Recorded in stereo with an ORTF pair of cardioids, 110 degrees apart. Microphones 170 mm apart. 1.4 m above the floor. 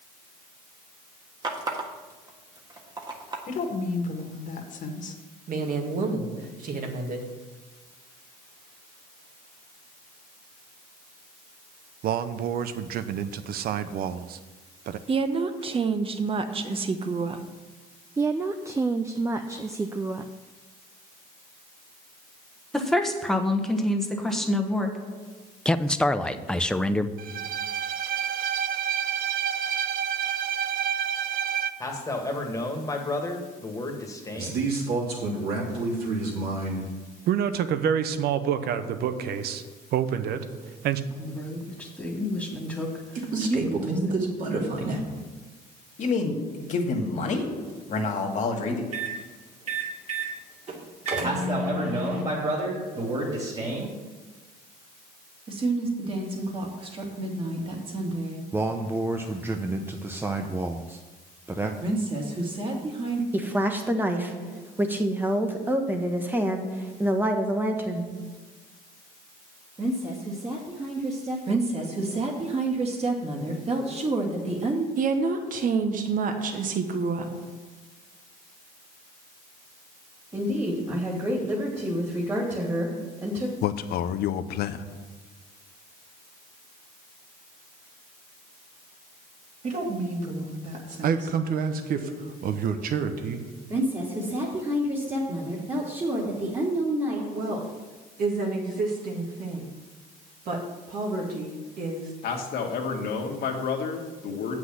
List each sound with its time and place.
1.4 s a running tap: 25° right, 1.5 m
3.5 s a woman speaking: 50° left, 1.9 m
5.5 s a man speaking: 55° right, 2 m
12.0 s a man speaking: 65° right, 0.7 m
15.1 s a woman speaking: 30° right, 1.0 m
18.2 s a woman speaking: 15° right, 0.5 m
22.7 s a woman speaking: 5° left, 1.2 m
25.6 s a man speaking: 5° left, 0.6 m
27.2 s a violin: 55° right, 0.6 m
31.8 s a man speaking: 20° left, 1.8 m
34.3 s a man speaking: 65° right, 3.5 m
37.3 s a man speaking: 70° right, 0.8 m
41.1 s a woman speaking: 5° left, 2 m
43.1 s a man speaking: 50° right, 2.5 m
46.0 s a man speaking: 45° left, 2 m
48.9 s a microwave: 45° right, 2.5 m
51.2 s a man speaking: 30° right, 3 m
55.5 s a woman speaking: 30° right, 2.5 m
58.5 s a man speaking: 10° right, 0.7 m
61.8 s a woman speaking: 30° right, 2.5 m
63.3 s a woman speaking: 10° right, 1.5 m
69.8 s a woman speaking: 20° right, 1.8 m
71.5 s a woman speaking: 40° right, 2.5 m
75.0 s a woman speaking: 55° right, 1.1 m
80.3 s a woman speaking: 20° right, 2.5 m
83.6 s a man speaking: 70° left, 0.7 m
89.6 s a woman speaking: 45° right, 2.5 m
91.0 s a man speaking: 55° right, 0.9 m
93.7 s a woman speaking: 30° right, 2.5 m
97.3 s a woman speaking: 55° right, 1.9 m
102.2 s a man speaking: 65° left, 2.0 m